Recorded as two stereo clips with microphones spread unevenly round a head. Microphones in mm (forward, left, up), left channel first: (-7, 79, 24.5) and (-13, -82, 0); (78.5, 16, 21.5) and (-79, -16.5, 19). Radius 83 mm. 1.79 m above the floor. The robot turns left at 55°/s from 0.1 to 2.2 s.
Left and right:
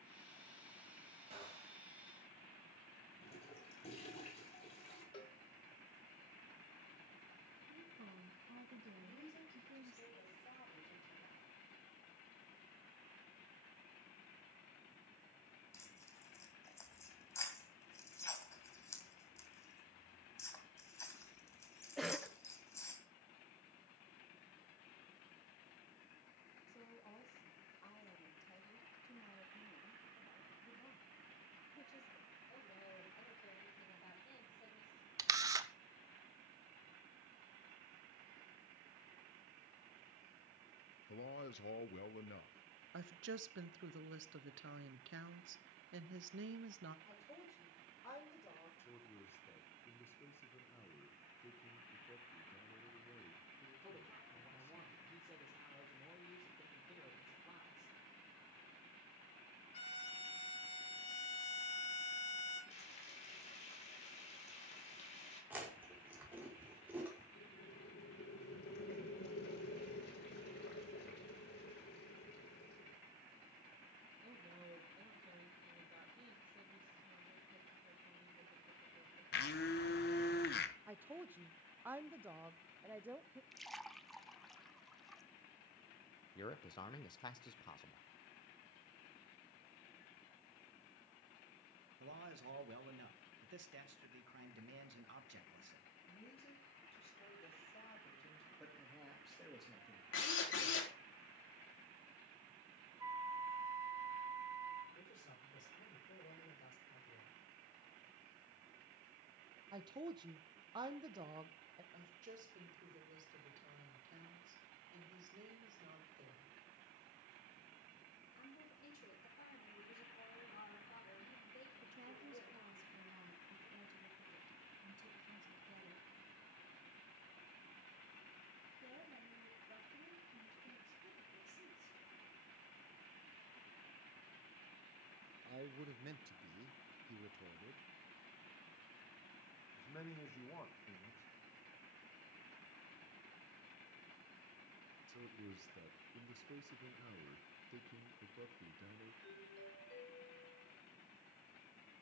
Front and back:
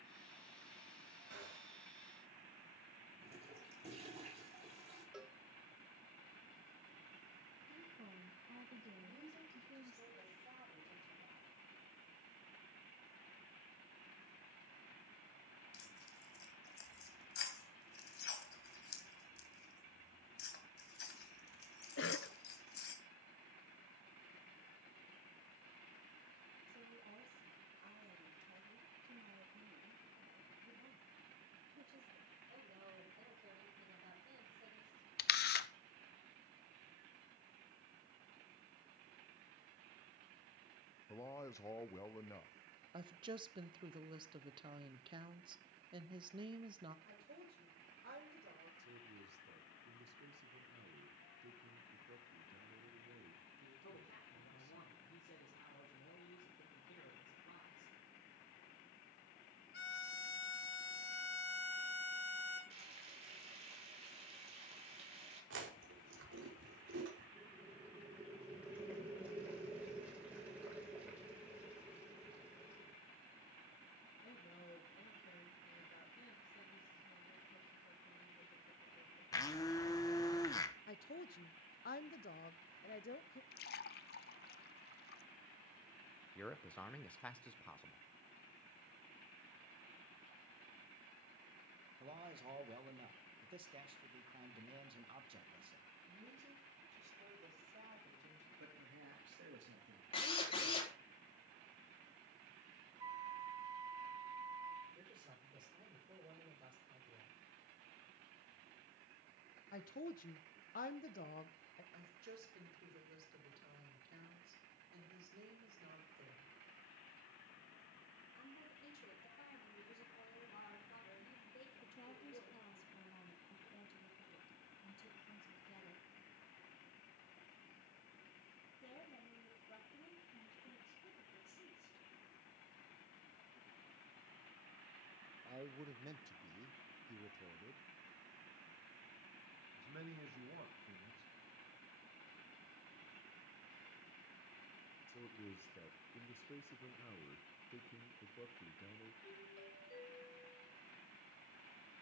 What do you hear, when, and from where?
1.3 s a gunshot: 145° right, 8 m; by 1.9 s 175° right, 8 m
3.2 s a toilet flushing: 140° left, 5 m
5.1 s a cowbell: 105° left, 1.5 m
7.7 s a woman speaking: 115° right, 2 m
9.0 s a woman speaking: 135° left, 9 m
15.7 s tearing paper: 20° left, 3 m
22.0 s a cough: straight ahead, 1.1 m
26.7 s a woman speaking: 155° left, 2.5 m
32.5 s a woman speaking: 145° left, 7.5 m
35.2 s a camera shutter: 20° right, 0.9 m
41.1 s a man speaking: 85° left, 0.9 m
42.9 s a woman speaking: 105° right, 1.1 m
47.0 s a woman speaking: 160° left, 8 m
48.8 s a man speaking: 165° left, 2.0 m
53.8 s a man speaking: straight ahead, 5 m
59.7 s a violin: 40° left, 4 m
62.7 s frying: 135° left, 6 m
65.5 s chewing: 170° right, 6 m
67.3 s boiling: 110° left, 6.5 m
74.2 s a woman speaking: 30° right, 3 m
79.3 s a blender: 80° left, 1.2 m
80.9 s a woman speaking: 10° right, 0.7 m
83.5 s a splash: 5° left, 0.5 m
86.3 s a man speaking: 85° left, 0.7 m
92.0 s a man speaking: 110° right, 2 m
96.1 s a woman speaking: 140° left, 9 m
98.6 s a man speaking: straight behind, 3 m
100.1 s a drill: 70° left, 5 m
103.0 s a flute: 155° right, 1.2 m
105.0 s a man speaking: 130° left, 6.5 m
109.7 s a woman speaking: 25° right, 1.2 m
111.9 s a woman speaking: 135° right, 5.5 m
118.3 s a woman speaking: 45° left, 6.5 m
121.8 s a woman speaking: 45° right, 3.5 m
128.8 s a woman speaking: 40° right, 3.5 m
135.4 s a man speaking: 105° right, 0.6 m
139.8 s a man speaking: 160° left, 2.5 m
145.1 s a man speaking: 65° right, 1.4 m
149.2 s a doorbell: 60° left, 3.5 m